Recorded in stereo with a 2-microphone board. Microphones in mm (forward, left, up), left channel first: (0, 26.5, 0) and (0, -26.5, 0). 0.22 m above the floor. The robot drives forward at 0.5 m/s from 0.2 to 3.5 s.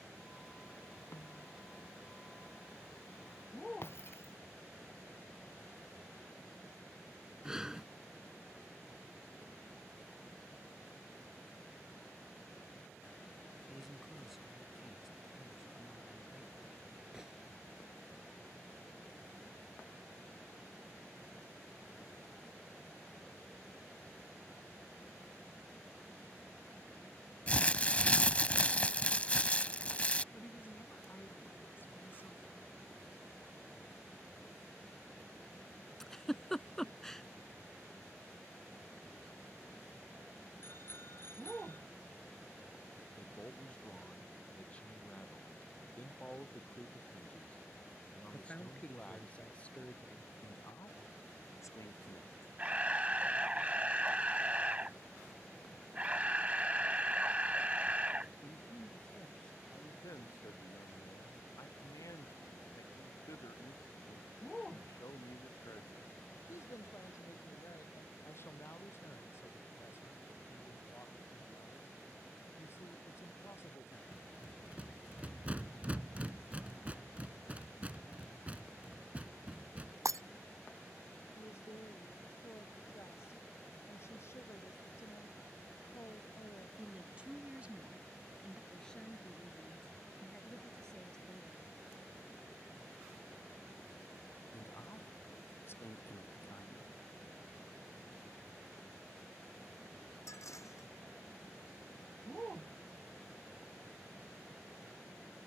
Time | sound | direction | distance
1.1 | a snare drum | 45° left (ahead or behind) | ?
3.8 | breaking glass | 50° left (ahead or behind) | ?
7.4 | breathing | 15° right (ahead or behind) | ?
13.7 | a man speaking | 5° right (ahead or behind) | ?
17.1 | a gunshot | 15° right (ahead or behind) | ?
27.5 | crumpling | 25° left (ahead or behind) | ?
30.3 | a woman speaking | 40° left (ahead or behind) | ?
36.0 | a giggle | 10° left (ahead or behind) | ?
40.6 | a bicycle bell | 45° left (ahead or behind) | ?
43.2 | a man speaking | 25° left (ahead or behind) | ?
48.3 | a man speaking | 25° left (ahead or behind) | ?
50.4 | a man speaking | 80° left | ?
52.6 | a camera shutter | 25° right (ahead or behind) | ?
58.4 | a man speaking | 20° left (ahead or behind) | ?
60.0 | a man speaking | 85° left | ?
66.5 | a woman speaking | 70° left (ahead or behind) | ?
68.2 | a man speaking | 50° left (ahead or behind) | ?
74.1 | a rattle | 25° right (ahead or behind) | ?
80.0 | breaking glass | 85° right | ?
81.3 | a woman speaking | 55° left (ahead or behind) | ?
86.8 | a woman speaking | 25° right (ahead or behind) | ?
88.7 | a woman speaking | 10° left (ahead or behind) | ?
94.5 | a man speaking | 50° left (ahead or behind) | ?
100.3 | dishes clattering | 70° left (ahead or behind) | ?